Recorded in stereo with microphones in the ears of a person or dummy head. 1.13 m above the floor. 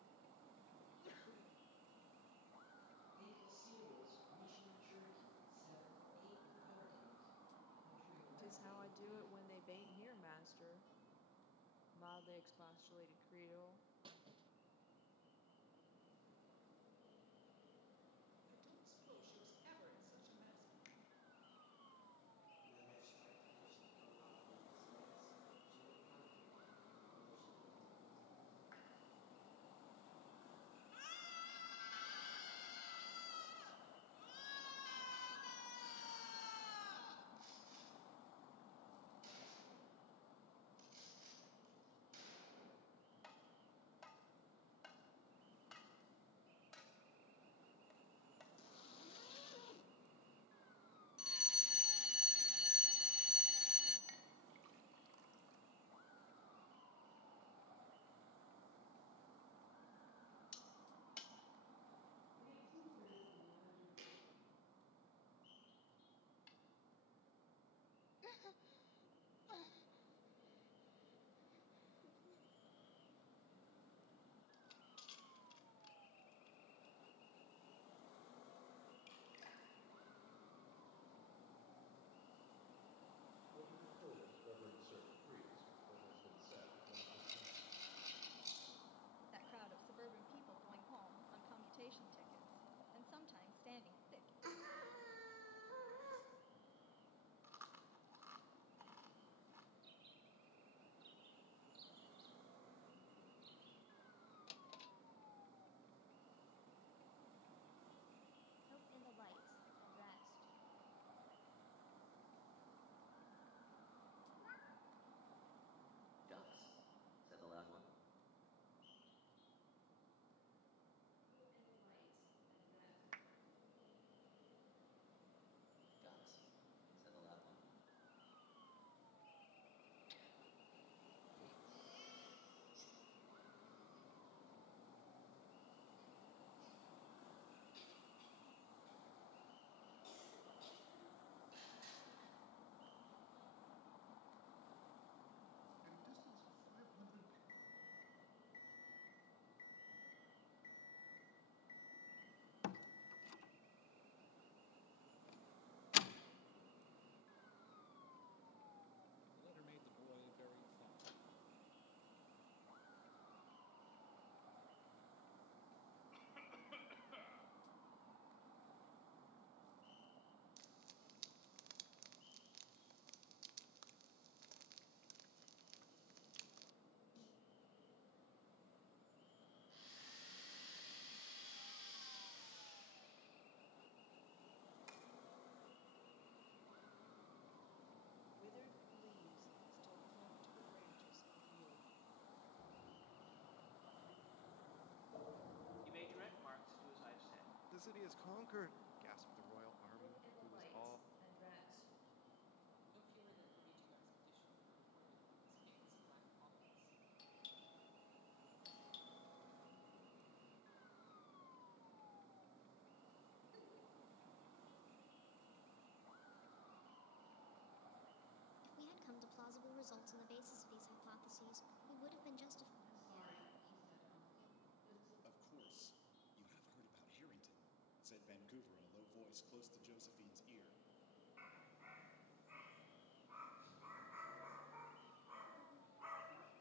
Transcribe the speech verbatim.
'Tis how I do it when they bain't here, master, mildly expostulated Creole. I don't suppose she was ever in such a mess before. La mère Strike finished the coat off with his mess. She looked confident, although she didn't look confident. What do you propose, Reverend Sir Priest, what has been said about this matter? That crowd of suburban people going home on commutation tickets, and sometimes standing thick. Hope in the light and rest. Ducks, said the loud one. Hope in the light and rest. Ducks, said the loud one. At a distance of five hundred paces. The letter made the boy very thoughtful. Withered leaves still clung to the branches of the oak. You may direct Marks to do as I have said. The city is conquered, gasped the royal army, who was all and rest. No fewer than thirty-two expeditions were reported from Spain's Black Colonies. If we had come to plausible results on the basis of these hypotheses, we would have been justified. I'm sorry, he said humbly. Of course, you have heard about Harrington, said Vancouver in a low voice close to Josephine's ear.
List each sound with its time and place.
0.8 s a sneeze: 60° left (ahead or behind), 1.1 m
3.2 s a woman speaking: 35° right (ahead or behind), 9.5 m
8.4 s a woman speaking: 15° left (ahead or behind), 0.9 m
14.0 s a squeak: 35° right (ahead or behind), 0.6 m
18.5 s a woman speaking: 40° right (ahead or behind), 4 m
20.9 s a finger snap: 70° left (ahead or behind), 2.5 m
22.6 s a man speaking: 20° left (ahead or behind), 8.5 m
28.7 s a clap: 25° left (ahead or behind), 5 m
30.9 s a scream: 40° left (ahead or behind), 4 m
37.4 s a gunshot: 35° right (ahead or behind), 7 m
43.2 s tapping: 10° left (ahead or behind), 2.5 m
48.6 s a zipper: 20° left (ahead or behind), 0.6 m
51.2 s a fire alarm: 5° right (ahead or behind), 1.0 m
54.1 s a clink: 75° right (ahead or behind), 1.7 m
60.5 s a crack: 5° right (ahead or behind), 1.5 m
62.4 s a woman speaking: 35° right (ahead or behind), 9.5 m
64.0 s a thud: 80° right, 4.5 m
66.5 s a snare drum: centre (ahead or behind), 2 m
68.2 s a gasp: 10° left (ahead or behind), 0.6 m
74.5 s crushing: 20° left (ahead or behind), 1.7 m
79.1 s dripping: 45° left (ahead or behind), 3.5 m
83.5 s a man speaking: 30° right (ahead or behind), 4.5 m
86.5 s breathing: 25° right (ahead or behind), 6.5 m
89.3 s a woman speaking: 15° right (ahead or behind), 1.3 m
94.4 s a scream: 80° right, 1.7 m
97.4 s chewing: 20° right (ahead or behind), 1.3 m
99.8 s a bird: 65° right (ahead or behind), 2.5 m
104.5 s a drawer: 25° left (ahead or behind), 0.6 m
108.7 s a woman speaking: 25° left (ahead or behind), 1.4 m
114.4 s a cat meowing: 65° left (ahead or behind), 1.0 m
116.3 s a man speaking: centre (ahead or behind), 2 m
121.3 s a woman speaking: 45° right (ahead or behind), 9.5 m
123.1 s a clap: 35° right (ahead or behind), 0.6 m
126.0 s a man speaking: 5° left (ahead or behind), 6 m
130.1 s laughter: 35° left (ahead or behind), 2.5 m
131.7 s a baby crying: 25° right (ahead or behind), 9 m
137.7 s a cough: 60° left (ahead or behind), 10 m
141.5 s crushing: 40° right (ahead or behind), 7.5 m
145.8 s a man speaking: 55° right (ahead or behind), 2.5 m
147.5 s an alarm clock: 15° left (ahead or behind), 3 m
152.6 s a door slam: 80° left, 0.6 m
159.4 s a man speaking: 30° left (ahead or behind), 1.5 m
161.0 s a microwave: 55° left (ahead or behind), 1.0 m
166.1 s a cough: 5° left (ahead or behind), 2.5 m
170.6 s frying: 60° right (ahead or behind), 0.5 m
177.2 s a snare drum: 50° left (ahead or behind), 1.0 m
179.7 s a drill: 50° right (ahead or behind), 9.5 m
184.9 s tapping: 5° right (ahead or behind), 2.0 m
188.3 s a woman speaking: 20° left (ahead or behind), 3 m
192.6 s a splash: 50° left (ahead or behind), 6.5 m
195.8 s a man speaking: 15° left (ahead or behind), 2.5 m
197.7 s a man speaking: 55° left (ahead or behind), 0.5 m
200.0 s a woman speaking: 55° left (ahead or behind), 4.5 m
202.9 s a woman speaking: 20° right (ahead or behind), 2 m
207.2 s a doorbell: 20° left (ahead or behind), 3 m
213.5 s a giggle: 65° right (ahead or behind), 2.5 m
218.6 s a woman speaking: 65° left (ahead or behind), 1.5 m
222.8 s a woman speaking: 55° right (ahead or behind), 5 m
225.2 s a man speaking: 25° left (ahead or behind), 2.5 m
231.4 s a dog barking: 20° right (ahead or behind), 3 m